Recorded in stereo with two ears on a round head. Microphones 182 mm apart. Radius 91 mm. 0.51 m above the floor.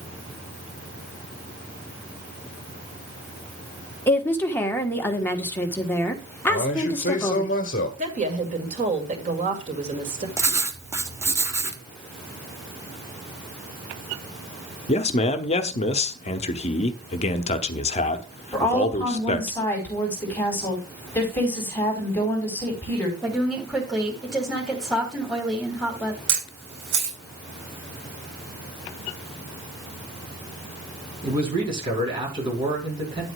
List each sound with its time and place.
4.1 s a woman speaking: 10° left (ahead or behind), 1.3 m
6.5 s a man speaking: 40° left (ahead or behind), 1.3 m
8.0 s a woman speaking: 40° right (ahead or behind), 2.5 m
10.4 s writing: 15° right (ahead or behind), 1.4 m
14.9 s a man speaking: 30° left (ahead or behind), 0.9 m
18.5 s a woman speaking: 10° left (ahead or behind), 4.5 m
23.2 s a woman speaking: centre (ahead or behind), 1.9 m
26.3 s a camera shutter: 70° right (ahead or behind), 6 m
31.2 s a man speaking: 25° right (ahead or behind), 5 m